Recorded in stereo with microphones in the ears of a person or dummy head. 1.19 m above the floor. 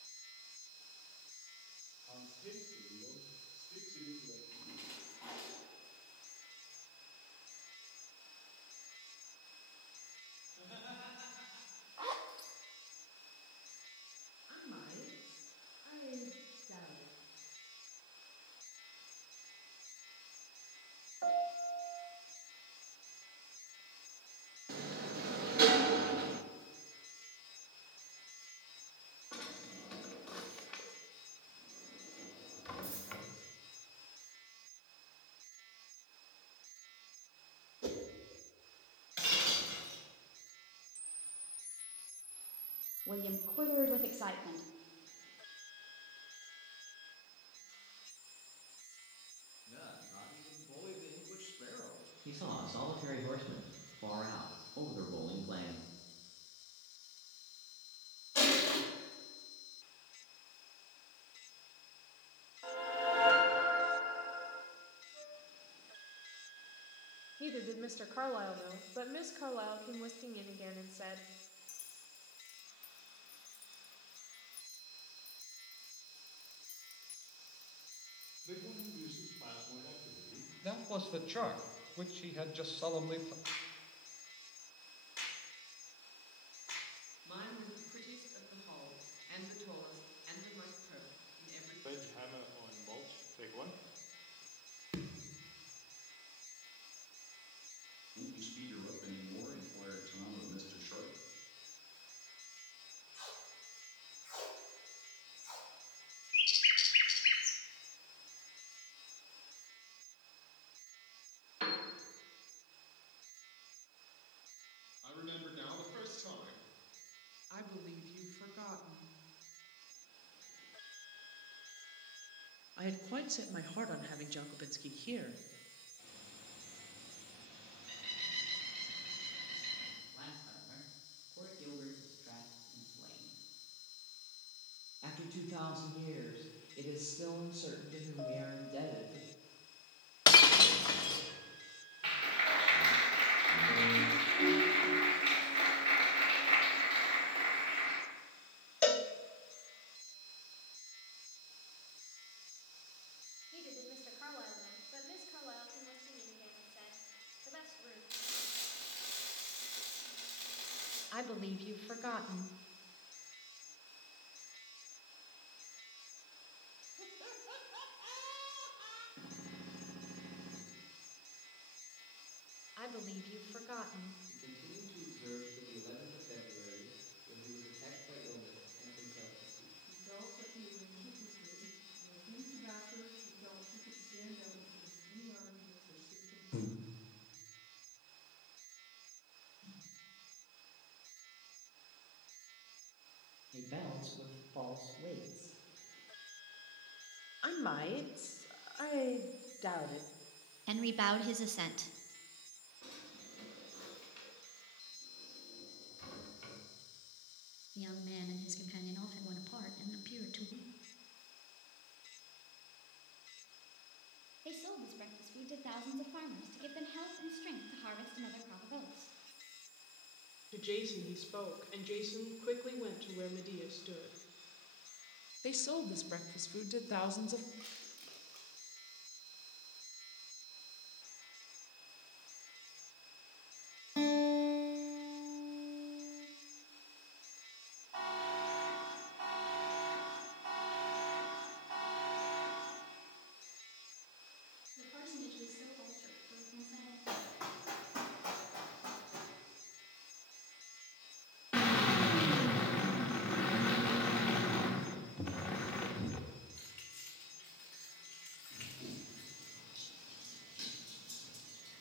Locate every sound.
2.1 s a man speaking: 30° right (ahead or behind), 2.5 m; by 4.4 s 70° right (ahead or behind), 4 m
4.5 s a splash: 10° right (ahead or behind), 1.4 m
10.5 s laughter: 50° right (ahead or behind), 3.5 m
12.0 s a zipper: 25° right (ahead or behind), 0.8 m
14.5 s a woman speaking: 80° right, 1.0 m
21.2 s a piano: 60° right (ahead or behind), 1.3 m
24.7 s a sliding door: 45° right (ahead or behind), 0.6 m
29.3 s a drawer: 5° left (ahead or behind), 1.1 m
32.8 s a dropped coin: 70° right (ahead or behind), 3.5 m
37.8 s a whoosh: 75° right (ahead or behind), 1.0 m
39.2 s breaking glass: 15° right (ahead or behind), 2.5 m
41.0 s a camera shutter: 35° right (ahead or behind), 0.5 m
43.1 s a woman speaking: 25° right (ahead or behind), 0.6 m
49.7 s a man speaking: 40° left (ahead or behind), 1.5 m
52.2 s a man speaking: 50° right (ahead or behind), 0.8 m
58.4 s crushing: 15° left (ahead or behind), 2.5 m
62.6 s a whoosh: 10° right (ahead or behind), 1.8 m
65.1 s a flute: 45° right (ahead or behind), 1.9 m
67.4 s a woman speaking: 15° right (ahead or behind), 0.6 m
71.7 s keys jangling: 45° left (ahead or behind), 0.8 m
78.4 s a man speaking: 55° right (ahead or behind), 3.5 m
80.6 s a man speaking: 5° right (ahead or behind), 0.9 m
83.4 s a crack: 10° right (ahead or behind), 3 m
87.2 s a woman speaking: 65° right (ahead or behind), 1.7 m
91.8 s hammering: 20° right (ahead or behind), 0.8 m
98.2 s a man speaking: 85° right, 1.9 m
103.1 s tape being pulled: 10° left (ahead or behind), 2.5 m
106.3 s a bird: 25° left (ahead or behind), 0.7 m
111.6 s a piano: 35° right (ahead or behind), 1.5 m
115.0 s a man speaking: 65° right (ahead or behind), 1.7 m
117.5 s a woman speaking: 50° right (ahead or behind), 0.8 m
122.8 s a woman speaking: 45° right (ahead or behind), 0.5 m
126.0 s a bird: 45° right (ahead or behind), 2 m
130.0 s a man speaking: 75° right (ahead or behind), 1.7 m
135.0 s a woman speaking: 30° right (ahead or behind), 0.8 m
138.2 s a piano: 10° left (ahead or behind), 0.8 m
140.3 s breaking glass: 20° left (ahead or behind), 0.5 m
142.0 s a clap: 35° right (ahead or behind), 1.2 m
148.8 s a cowbell: 10° left (ahead or behind), 0.5 m
153.5 s a woman speaking: 5° left (ahead or behind), 1.6 m
158.1 s frying: 55° right (ahead or behind), 2.0 m
161.1 s a woman speaking: centre (ahead or behind), 0.8 m
167.0 s laughter: 20° right (ahead or behind), 1.3 m
169.2 s a gunshot: 50° right (ahead or behind), 1.7 m
172.8 s a woman speaking: centre (ahead or behind), 0.8 m
174.3 s a man speaking: 50° right (ahead or behind), 3.5 m
179.9 s a woman speaking: 45° right (ahead or behind), 1.8 m
186.5 s breathing: 50° left (ahead or behind), 0.6 m
189.6 s a snare drum: 35° right (ahead or behind), 2.5 m
193.5 s a man speaking: 35° right (ahead or behind), 0.8 m
197.4 s a woman speaking: 25° left (ahead or behind), 0.6 m
200.7 s a woman speaking: 70° right (ahead or behind), 0.5 m
202.8 s a drawer: 60° right (ahead or behind), 2 m
207.8 s a woman speaking: 45° left (ahead or behind), 0.8 m
214.4 s a woman speaking: 40° right (ahead or behind), 0.9 m
220.5 s a woman speaking: centre (ahead or behind), 0.7 m
225.4 s a woman speaking: 60° left (ahead or behind), 0.5 m
227.6 s crushing: 50° right (ahead or behind), 1.5 m
234.0 s a guitar: 15° right (ahead or behind), 1.7 m
237.9 s a buzzer: 60° right (ahead or behind), 1.9 m
244.8 s a woman speaking: 65° right (ahead or behind), 3 m
247.1 s running footsteps: 5° right (ahead or behind), 3 m; by 249.3 s 50° right (ahead or behind), 4.5 m
251.5 s a drill: 10° left (ahead or behind), 1.1 m
256.6 s keys jangling: 10° left (ahead or behind), 1.6 m
258.5 s running footsteps: 55° right (ahead or behind), 3 m; by 261.8 s 75° right (ahead or behind), 4 m